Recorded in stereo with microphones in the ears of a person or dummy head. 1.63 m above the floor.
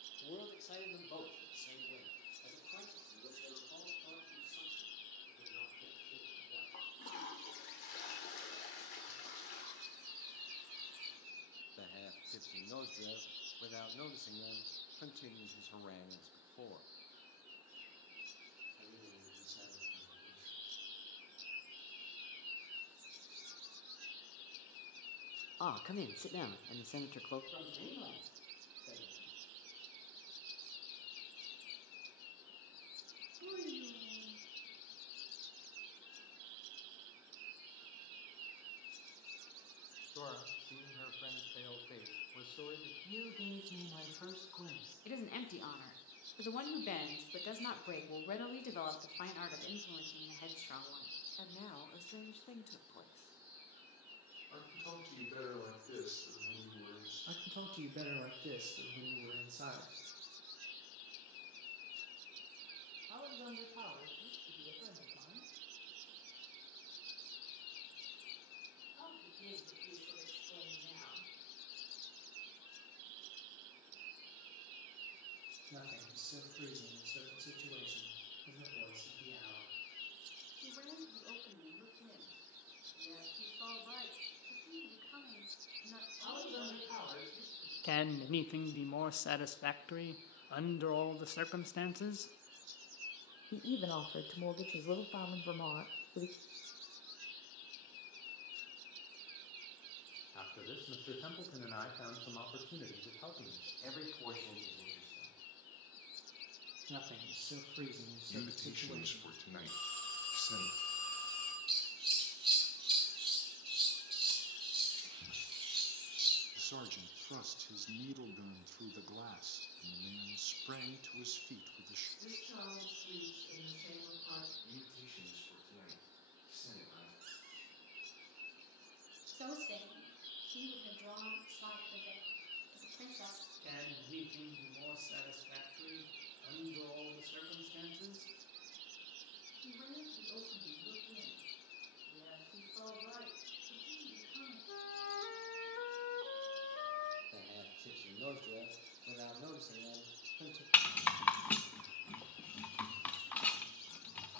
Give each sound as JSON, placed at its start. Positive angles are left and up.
{"t": 0.2, "sound": "a man speaking", "side_deg": 35, "distance_m": 1.6}
{"t": 6.7, "sound": "a toilet flushing", "side_deg": 50, "distance_m": 1.8}
{"t": 11.8, "sound": "a man speaking", "side_deg": 75, "distance_m": 1.0}
{"t": 18.8, "sound": "a man speaking", "side_deg": -35, "distance_m": 4.0}
{"t": 25.6, "sound": "a man speaking", "side_deg": 45, "distance_m": 0.7}
{"t": 27.5, "sound": "a man speaking", "side_deg": 30, "distance_m": 3.5}
{"t": 33.4, "sound": "a child speaking", "side_deg": -55, "distance_m": 1.4}
{"t": 40.1, "sound": "a man speaking", "side_deg": 30, "distance_m": 1.5}
{"t": 43.0, "sound": "a woman speaking", "side_deg": 10, "distance_m": 3.0}
{"t": 45.0, "sound": "a woman speaking", "side_deg": 55, "distance_m": 1.8}
{"t": 51.4, "sound": "a woman speaking", "side_deg": 40, "distance_m": 1.2}
{"t": 54.5, "sound": "a man speaking", "side_deg": 45, "distance_m": 5.5}
{"t": 57.3, "sound": "a man speaking", "side_deg": -45, "distance_m": 1.2}
{"t": 63.1, "sound": "a woman speaking", "side_deg": -35, "distance_m": 1.8}
{"t": 69.0, "sound": "a woman speaking", "side_deg": 40, "distance_m": 6.5}
{"t": 75.7, "sound": "a man speaking", "side_deg": -35, "distance_m": 4.0}
{"t": 80.6, "sound": "a woman speaking", "side_deg": 5, "distance_m": 4.0}
{"t": 86.2, "sound": "a woman speaking", "side_deg": 80, "distance_m": 6.5}
{"t": 87.8, "sound": "a woman speaking", "side_deg": 70, "distance_m": 0.6}
{"t": 93.5, "sound": "a woman speaking", "side_deg": 60, "distance_m": 0.7}
{"t": 100.3, "sound": "a man speaking", "side_deg": 25, "distance_m": 1.7}
{"t": 103.8, "sound": "a man speaking", "side_deg": 15, "distance_m": 3.5}
{"t": 106.9, "sound": "a man speaking", "side_deg": -30, "distance_m": 1.0}
{"t": 108.3, "sound": "a man speaking", "side_deg": 70, "distance_m": 1.5}
{"t": 109.7, "sound": "a phone ringing", "side_deg": 50, "distance_m": 7.5}
{"t": 111.7, "sound": "scissors", "side_deg": -30, "distance_m": 1.4}
{"t": 116.5, "sound": "a man speaking", "side_deg": -65, "distance_m": 0.9}
{"t": 122.2, "sound": "a woman speaking", "side_deg": 85, "distance_m": 7.0}
{"t": 124.6, "sound": "a man speaking", "side_deg": 35, "distance_m": 5.5}
{"t": 127.2, "sound": "a squeak", "side_deg": -50, "distance_m": 1.0}
{"t": 129.3, "sound": "a woman speaking", "side_deg": -45, "distance_m": 3.0}
{"t": 133.6, "sound": "a woman speaking", "side_deg": -55, "distance_m": 4.0}
{"t": 139.6, "sound": "a woman speaking", "side_deg": -15, "distance_m": 5.5}
{"t": 144.7, "sound": "a flute", "side_deg": 55, "distance_m": 0.7}
{"t": 147.3, "sound": "a man speaking", "side_deg": -40, "distance_m": 2.5}
{"t": 150.7, "sound": "a rattle", "side_deg": 15, "distance_m": 1.0}